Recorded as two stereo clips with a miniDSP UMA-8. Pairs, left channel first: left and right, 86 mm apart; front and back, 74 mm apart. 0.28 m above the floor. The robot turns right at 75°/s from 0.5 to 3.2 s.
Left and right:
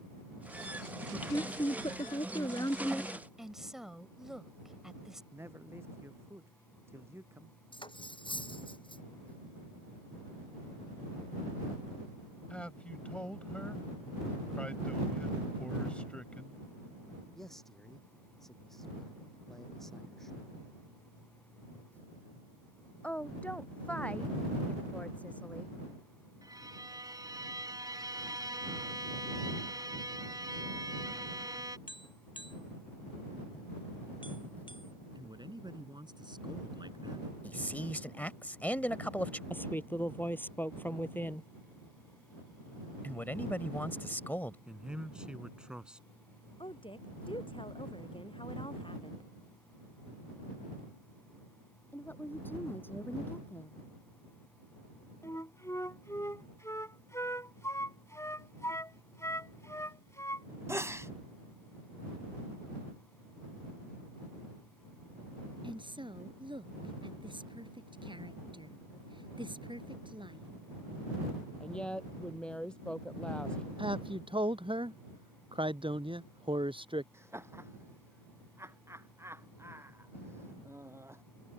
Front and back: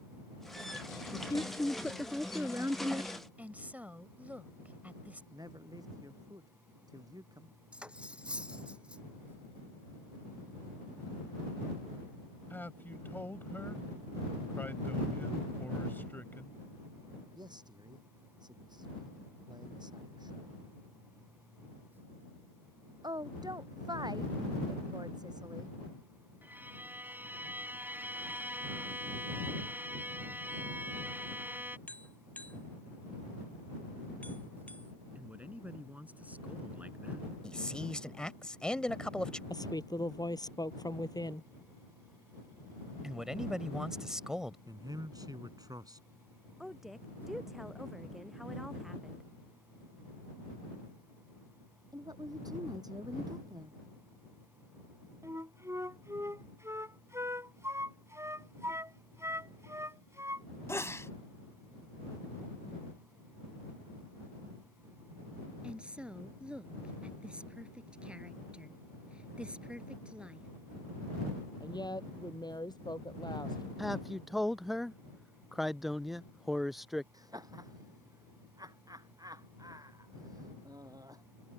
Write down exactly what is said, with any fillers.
Can you put the halter around the neck? And so, look at this. Never lift your foot till you come. Have you told her? Cried Donia, horror-stricken. Yes, dearie, said Misty, laying aside her shirt. Oh, don't fight, implored Cicely. And what anybody wants to scold like that? He seized an axe and in a couple of... Ch- a sweet little voice spoke from within. And what anybody wants to scold... In him she would trust. Oh, Dick, do tell over again how it all happened. And what will you do, my dear, when you get there? And so, look at this perfect character, this perfect life. And yet, when Mary spoke at last... Have you told her? Cried Donia, horror-stricken.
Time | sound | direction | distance
1.1 | a woman speaking | 20° left | ?
3.4 | a woman speaking | 165° right | ?
5.3 | a man speaking | 150° right | ?
7.7 | cutlery clinking | 105° left | ?
12.5 | a man speaking | 25° left | ?
17.4 | a man speaking | 175° left | ?
23.0 | a woman speaking | 165° left | ?
26.4 | a violin | 120° right | ?
31.9 | tapping | 70° left | ?
35.1 | a man speaking | 115° right | ?
37.4 | a man speaking | 55° left | ?
39.5 | a woman speaking | 20° left | ?
43.0 | a man speaking | 110° left | ?
44.7 | a man speaking | 170° right | ?
46.6 | a woman speaking | 95° left | ?
51.9 | a woman speaking | 155° left | ?
55.2 | a flute | 140° left | ?
60.7 | a sneeze | 40° right | ?
65.6 | a woman speaking | 105° right | ?
71.6 | a woman speaking | 10° left | ?
73.8 | a man speaking | 95° right | ?
77.1 | laughter | 150° right | ?